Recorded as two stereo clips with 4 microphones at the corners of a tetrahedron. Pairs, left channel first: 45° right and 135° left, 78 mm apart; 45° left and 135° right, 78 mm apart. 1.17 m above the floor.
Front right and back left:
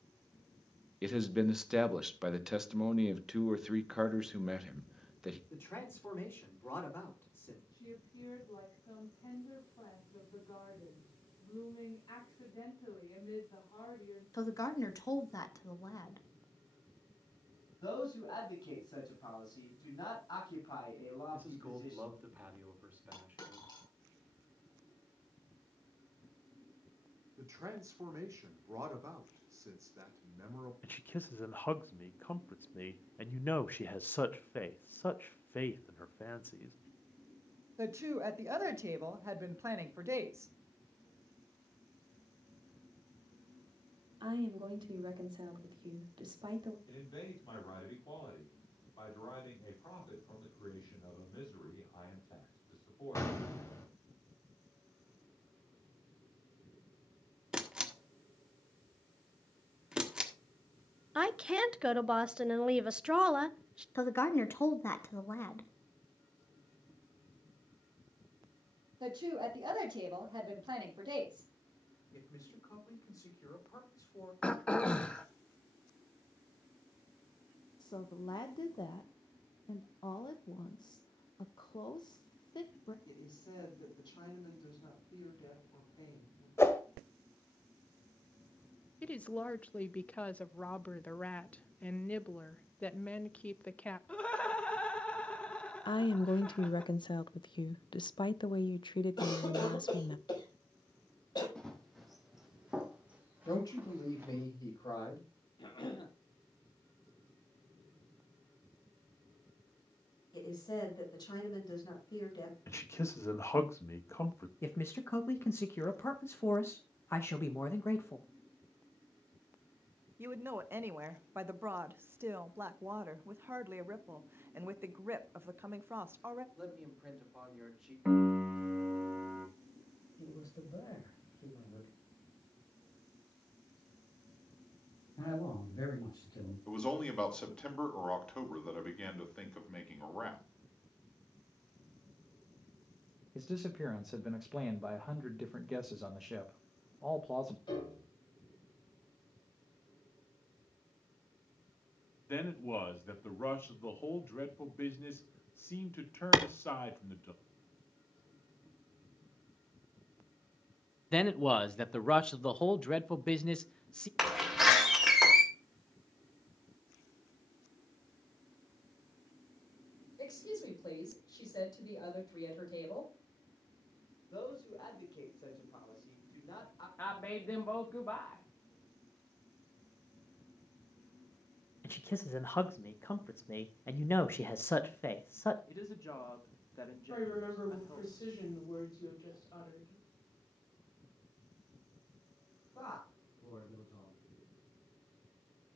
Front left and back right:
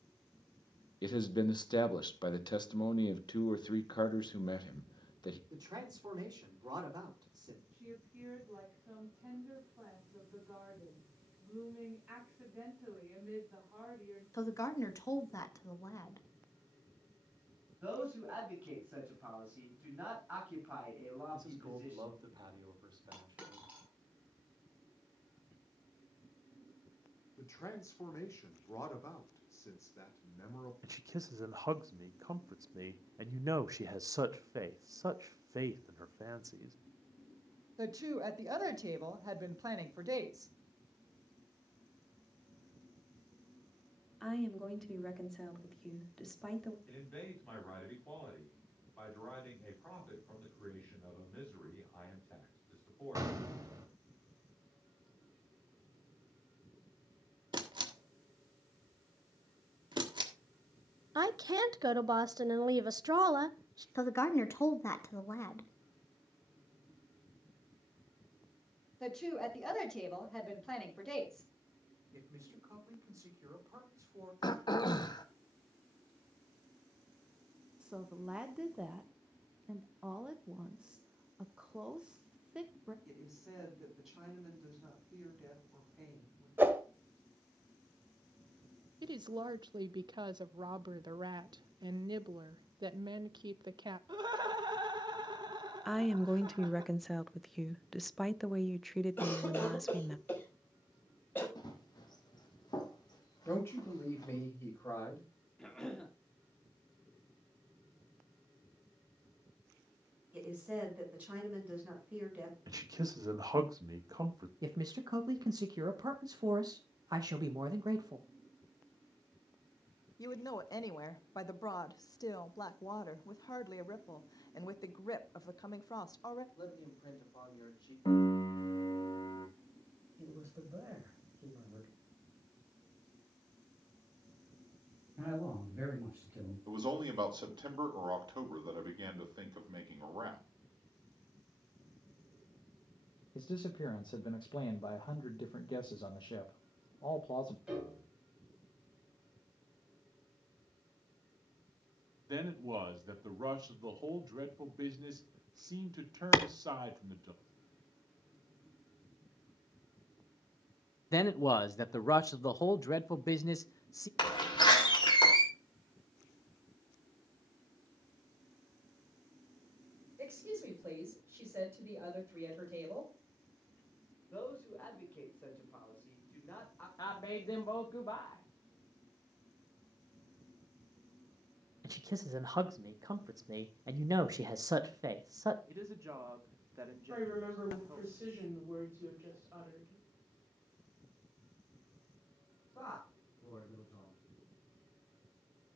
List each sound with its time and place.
1.0 s a man speaking: 50° left, 1.1 m
5.5 s a man speaking: 100° right, 3 m
7.7 s a woman speaking: 60° right, 8 m
14.3 s a woman speaking: 5° right, 1.4 m
17.8 s a man speaking: 65° right, 9 m
21.3 s a man speaking: 160° right, 2.5 m
23.1 s a dropped coin: 65° right, 5 m
27.4 s a man speaking: 90° left, 1.5 m
30.8 s a man speaking: 105° right, 0.7 m
37.8 s a woman speaking: 175° right, 1.1 m
44.2 s a woman speaking: 130° left, 2.5 m
46.9 s a man speaking: 30° right, 7.5 m
53.1 s an explosion: 95° right, 2 m
57.5 s a camera shutter: 145° right, 1.5 m
61.1 s a woman speaking: 150° right, 0.6 m
64.0 s a woman speaking: straight ahead, 0.8 m
69.0 s a woman speaking: 130° left, 2 m
72.1 s a man speaking: 85° right, 4.5 m
74.4 s throat clearing: 30° left, 0.9 m
77.8 s a woman speaking: 60° right, 0.8 m
83.0 s a woman speaking: 50° right, 8 m
86.6 s a whoosh: 85° right, 1.2 m
89.0 s a woman speaking: 120° right, 0.6 m
94.1 s laughter: 120° right, 1.6 m
95.8 s a woman speaking: 45° right, 0.5 m
99.2 s a cough: 20° right, 5.5 m
101.5 s running footsteps: 35° left, 2.5 m; by 104.4 s 75° left, 4 m
103.5 s a man speaking: 20° right, 5 m
105.6 s a cough: 35° right, 2 m
110.3 s a woman speaking: 65° right, 6 m
112.7 s a man speaking: 100° right, 1.3 m
114.6 s a man speaking: 100° right, 0.9 m
120.2 s a woman speaking: 75° left, 0.9 m
126.5 s a man speaking: 50° left, 3.5 m
128.1 s a piano: 60° left, 1.5 m
130.2 s a man speaking: 80° right, 5 m
135.2 s a man speaking: 75° right, 7.5 m
136.7 s a man speaking: 125° right, 2.5 m
143.3 s a man speaking: 50° left, 1.0 m
147.7 s a piano: 55° right, 5 m
152.3 s a man speaking: 105° right, 1.7 m
156.3 s a clap: 95° left, 0.7 m
161.1 s a man speaking: 30° left, 0.5 m
164.2 s a door slam: 50° left, 3 m
170.2 s a woman speaking: 75° right, 6 m
174.3 s a man speaking: 25° right, 4.5 m
177.0 s a woman speaking: 10° left, 1.9 m
181.8 s a man speaking: 100° right, 0.9 m
185.7 s a woman speaking: 85° right, 1.6 m
187.1 s a woman speaking: 75° right, 5 m
192.8 s a man speaking: 5° right, 5 m